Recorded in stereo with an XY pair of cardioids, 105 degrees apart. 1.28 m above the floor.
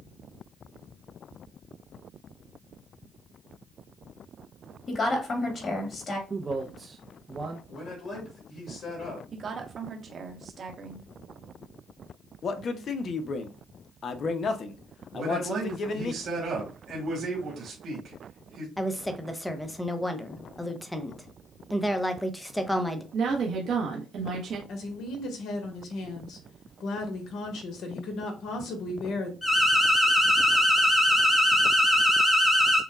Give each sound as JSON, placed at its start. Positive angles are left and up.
{"t": 4.9, "sound": "a woman speaking", "azimuth_deg": 35, "distance_m": 2.0}
{"t": 6.3, "sound": "a man speaking", "azimuth_deg": -30, "distance_m": 0.7}
{"t": 7.7, "sound": "a man speaking", "azimuth_deg": 50, "distance_m": 3.0}
{"t": 9.3, "sound": "a woman speaking", "azimuth_deg": -45, "distance_m": 1.1}
{"t": 12.4, "sound": "a man speaking", "azimuth_deg": 45, "distance_m": 0.7}
{"t": 15.1, "sound": "a man speaking", "azimuth_deg": -55, "distance_m": 1.6}
{"t": 18.8, "sound": "a woman speaking", "azimuth_deg": 5, "distance_m": 0.7}
{"t": 23.1, "sound": "a woman speaking", "azimuth_deg": -60, "distance_m": 1.1}
{"t": 24.7, "sound": "a woman speaking", "azimuth_deg": 65, "distance_m": 1.5}
{"t": 29.4, "sound": "an alarm", "azimuth_deg": 10, "distance_m": 1.1}